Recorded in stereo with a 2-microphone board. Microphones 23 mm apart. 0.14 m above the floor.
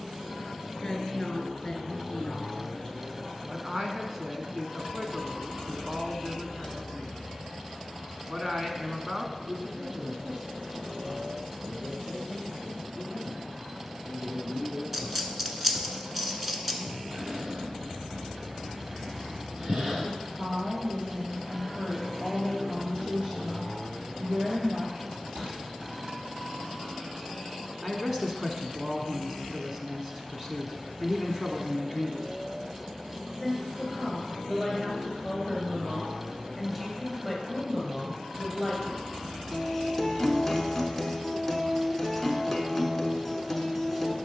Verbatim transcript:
has not been enough. What I have said is applicable to all democratic nations. What I am about to I listened and heard all their conversation very much. I addressed this question to all whom the listeners pursued, and even troubled in their dreams. Since to come, will I have to call her Mamma? And do you think my own Mamma would like it?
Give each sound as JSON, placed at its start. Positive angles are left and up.
{"t": 0.8, "sound": "a woman speaking", "side_deg": 25, "distance_m": 2.0}
{"t": 3.4, "sound": "a man speaking", "side_deg": -20, "distance_m": 1.1}
{"t": 9.4, "sound": "a man speaking", "side_deg": -25, "distance_m": 2.5}
{"t": 14.9, "sound": "a dropped coin", "side_deg": -5, "distance_m": 0.9}
{"t": 16.9, "sound": "breathing", "side_deg": -35, "distance_m": 2.5}
{"t": 20.0, "sound": "a woman speaking", "side_deg": -50, "distance_m": 3.5}
{"t": 25.3, "sound": "tearing paper", "side_deg": -60, "distance_m": 3.5}
{"t": 27.8, "sound": "a man speaking", "side_deg": -15, "distance_m": 1.2}
{"t": 33.4, "sound": "a woman speaking", "side_deg": -15, "distance_m": 2.5}
{"t": 39.5, "sound": "a guitar", "side_deg": 5, "distance_m": 1.0}